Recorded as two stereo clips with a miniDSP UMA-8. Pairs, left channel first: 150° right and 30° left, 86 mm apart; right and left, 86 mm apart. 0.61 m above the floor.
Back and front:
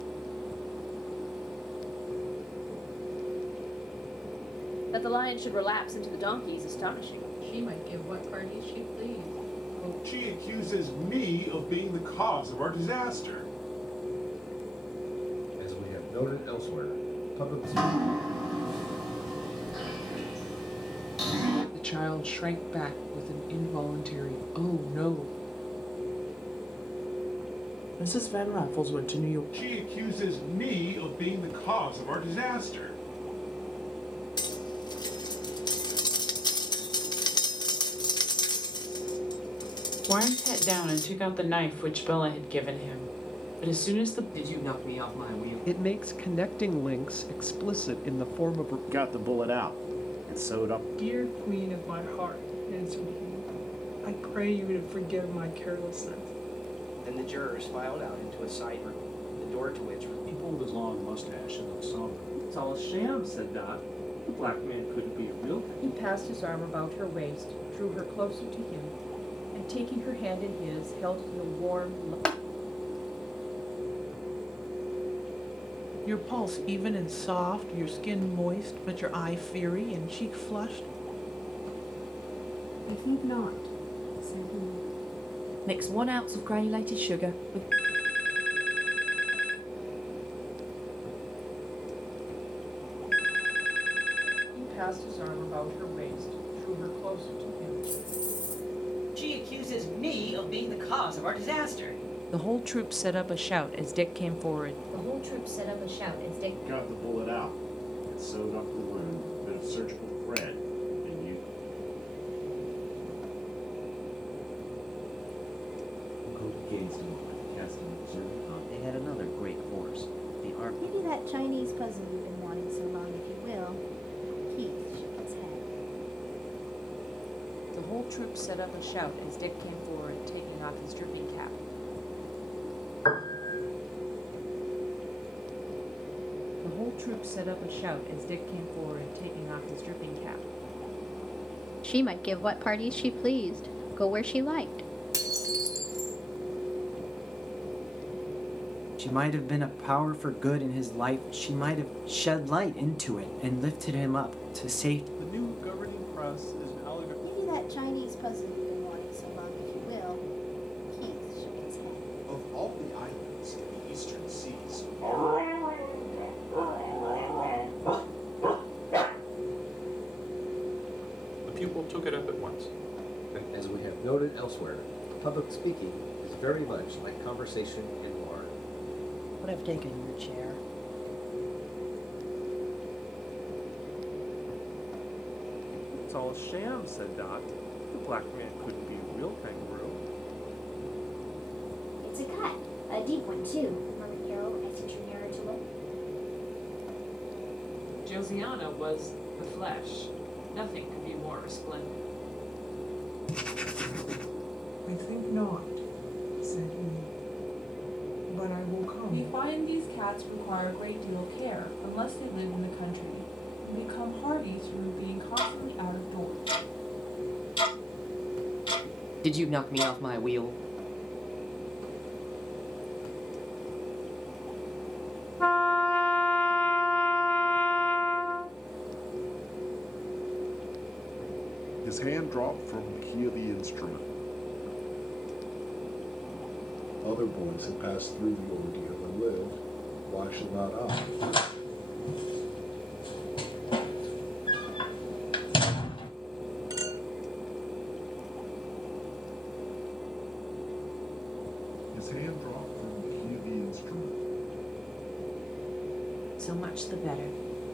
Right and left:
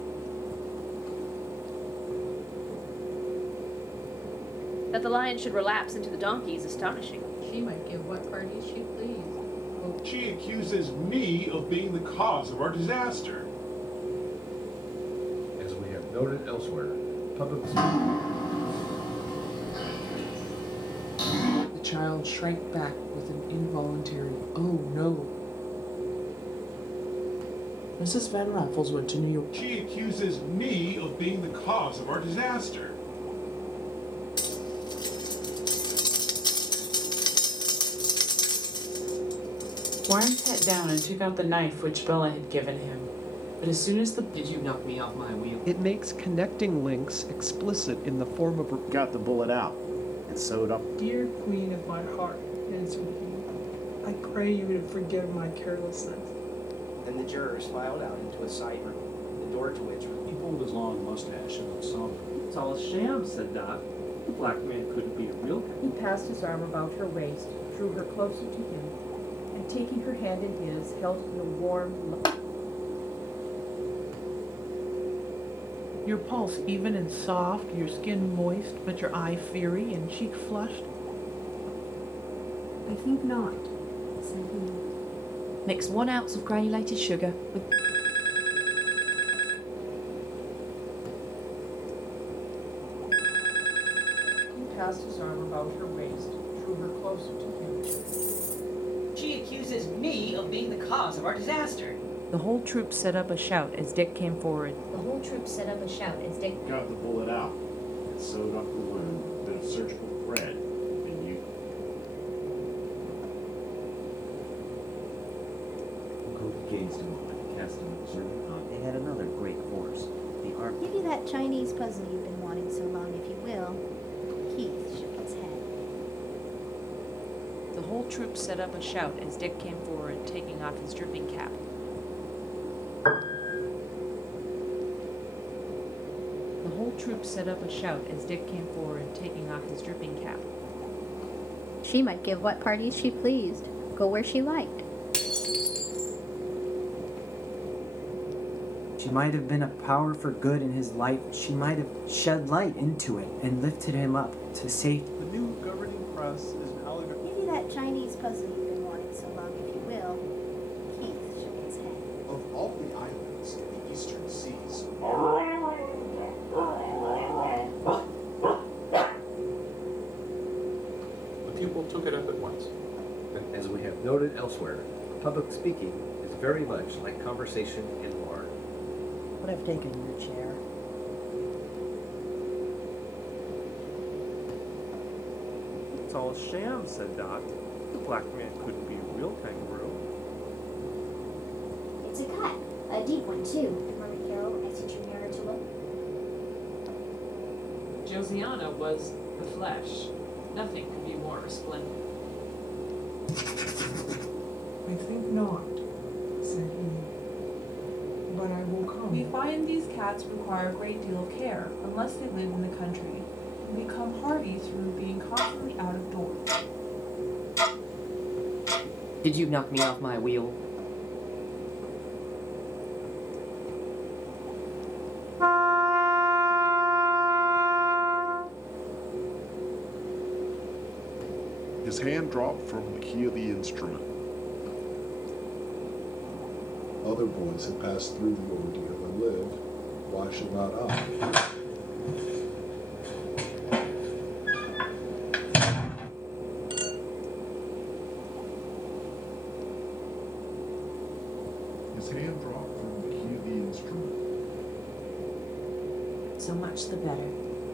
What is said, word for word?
That the lion should relapse into the donkey is astonishing. She might give what party she please. She accuses me of being the cause of our disaster. As we have noted elsewhere, public... The child shrank back with an involuntary, oh no. Missus Van Raffles went to New York. She accuses me of being the cause of our disaster. Warren sat down and took out the knife which Bella had given him. But as soon as the... Did you knock me off my wheel? It makes connecting links explicit in the form of... Got the bullet out and sewed up. Dear Queen of my heart, answered he, I pray you to forgive my carelessness. And the jurors filed out into a side room, the door to which... He pulled his long mustache and looked somber. It's all a sham, said Doc. The black man couldn't be a real... He passed his arm about her waist, drew her closer to him, and taking her hand in his, held in a warm... Your pulse even and soft, your skin moist, but your eye fiery and cheek flushed? I think not, said he. Mix one ounce of granulated sugar with... He passed his arm about her waist, drew her closer to him. She accuses me of being the cause of our disaster. The whole troop set up a shout as Dick came forward. The whole troop set up a shout as Dick got the bullet out and sewed up the wound with a bit of surgical thread. And you Cody gazed a moment, casting an observant eye. They had another great force. The arm. Give you that Chinese puzzle you've been wanting so long, if you will. Keith shook his head. The whole troop set up a shout as Dick came forward, taking off his dripping cap. The whole troop set up a shout as Dick came forward, taking off his dripping cap. She might give what parties she pleased, go where she liked. She might have been a power for good in his life. She might have shed light into it and lifted him up to safety. The new governing press is an allegory. Give you that Chinese puzzle you've been wanting so long, if you will. Keith shook his head. Of all the islands in the eastern seas, the pupil took it up at once. But as we have noted elsewhere, public speaking is very much like conversation in war. Would have taken your chair. It's all a sham, said Doc. The black man couldn't be a real kangaroo. It's a cut. A deep one, too, murmured Carol as he drew nearer to look. Josiana was the flesh. Nothing could be more resplendent. I think not, said he. But I will come. We find these cats require a great deal of care, unless they live in the country, and become hardy through being constantly out of doors. Did you knock me off my wheel? His hand dropped from the key of the instrument. Other boys have passed through the ordeal and lived. Why should not I? His hand dropped from the key of the instrument. So much the better.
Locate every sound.
4.9 s a woman speaking: 170° right, 1.2 m
7.4 s a woman speaking: 40° right, 3 m
10.0 s a man speaking: 80° right, 5.5 m
15.6 s a man speaking: 165° left, 2.5 m
17.6 s dripping: 60° right, 5 m
21.7 s a woman speaking: 75° right, 1.7 m
28.0 s a woman speaking: 90° right, 1.3 m
29.5 s a man speaking: 80° right, 5 m
34.4 s cutlery clinking: 115° right, 0.6 m
40.1 s a woman speaking: 135° left, 2 m
44.3 s a man speaking: 95° right, 6 m
45.7 s a man speaking: 160° left, 0.6 m
48.9 s a man speaking: 70° left, 0.8 m
51.0 s a woman speaking: 50° right, 2.5 m
57.0 s a man speaking: 70° right, 2.5 m
60.3 s a man speaking: 70° right, 3 m
62.4 s a man speaking: 75° right, 5 m
65.8 s a woman speaking: 60° right, 1.1 m
72.2 s tapping: 70° right, 1.8 m
76.1 s a woman speaking: 130° left, 1.0 m
82.9 s a woman speaking: 125° right, 4 m
85.7 s a woman speaking: 35° left, 0.7 m
87.7 s a phone ringing: 70° right, 1.2 m
94.5 s a woman speaking: 50° right, 3.5 m
97.8 s keys jangling: 170° right, 2.5 m
99.2 s a man speaking: 60° right, 4.5 m
102.3 s a woman speaking: 115° left, 0.5 m
104.9 s a woman speaking: 40° right, 3 m
106.6 s a man speaking: 55° right, 4 m
110.4 s a finger snap: 90° right, 0.5 m
116.2 s a man speaking: 90° right, 3 m
118.7 s a man speaking: 135° left, 0.7 m
120.8 s a woman speaking: straight ahead, 0.6 m
127.8 s a woman speaking: 175° right, 0.9 m
133.1 s a piano: 110° right, 4.5 m
136.6 s a woman speaking: 10° right, 0.8 m
141.8 s a woman speaking: 85° right, 0.6 m
145.1 s dishes clattering: 10° right, 0.7 m
149.0 s a man speaking: 60° right, 0.9 m
155.2 s a man speaking: 115° right, 1.0 m
157.2 s a woman speaking: 140° right, 1.4 m
162.3 s a man speaking: 60° right, 5 m
165.0 s a dog barking: 90° right, 4.5 m
171.5 s a man speaking: 120° left, 2 m
173.5 s a man speaking: 150° right, 2 m
179.4 s a man speaking: 65° right, 0.9 m
185.9 s a man speaking: 120° right, 0.8 m
192.0 s a woman speaking: 90° right, 1.6 m
198.1 s a woman speaking: 65° right, 5 m
203.3 s writing: 75° right, 1.1 m
204.9 s a woman speaking: 100° right, 2.5 m
209.1 s a woman speaking: 135° right, 3.5 m
215.4 s ticking: 145° right, 3.5 m
219.2 s a man speaking: 55° right, 0.9 m
225.4 s a trumpet: 135° left, 1.0 m
231.8 s a man speaking: 170° right, 0.8 m
237.0 s a man speaking: 85° right, 2.5 m
240.9 s a dog barking: 160° right, 1.3 m
246.7 s a clink: 75° left, 1.3 m
251.9 s a man speaking: 90° right, 6.5 m
256.4 s a woman speaking: 70° right, 1.6 m